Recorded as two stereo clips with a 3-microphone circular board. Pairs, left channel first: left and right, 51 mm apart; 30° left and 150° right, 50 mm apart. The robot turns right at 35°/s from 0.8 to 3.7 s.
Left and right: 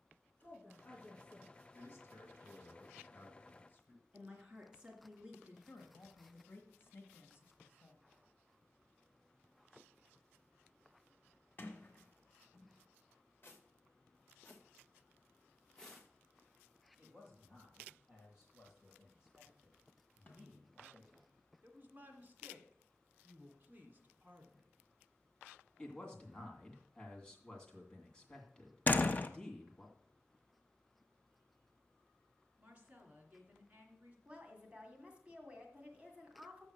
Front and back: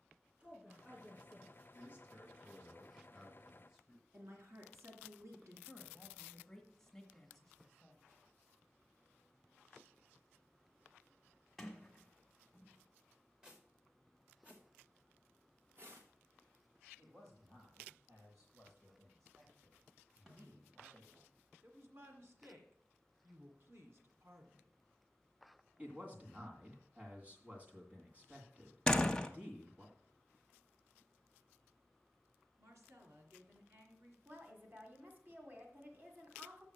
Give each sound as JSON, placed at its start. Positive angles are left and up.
{"t": 0.4, "sound": "a woman speaking", "azimuth_deg": 140, "distance_m": 4.5}
{"t": 1.7, "sound": "a man speaking", "azimuth_deg": 70, "distance_m": 3.0}
{"t": 4.1, "sound": "a woman speaking", "azimuth_deg": -160, "distance_m": 2.5}
{"t": 5.7, "sound": "a man speaking", "azimuth_deg": 115, "distance_m": 1.7}
{"t": 11.6, "sound": "a sliding door", "azimuth_deg": 120, "distance_m": 1.4}
{"t": 13.4, "sound": "footsteps", "azimuth_deg": 140, "distance_m": 2.5}
{"t": 17.0, "sound": "a man speaking", "azimuth_deg": -165, "distance_m": 7.0}
{"t": 20.3, "sound": "a snare drum", "azimuth_deg": 130, "distance_m": 1.8}
{"t": 21.6, "sound": "a woman speaking", "azimuth_deg": -135, "distance_m": 2.0}
{"t": 25.8, "sound": "a man speaking", "azimuth_deg": 160, "distance_m": 2.0}
{"t": 28.9, "sound": "a door slam", "azimuth_deg": 95, "distance_m": 0.7}
{"t": 32.6, "sound": "a woman speaking", "azimuth_deg": -145, "distance_m": 2.5}
{"t": 34.2, "sound": "a woman speaking", "azimuth_deg": -145, "distance_m": 2.0}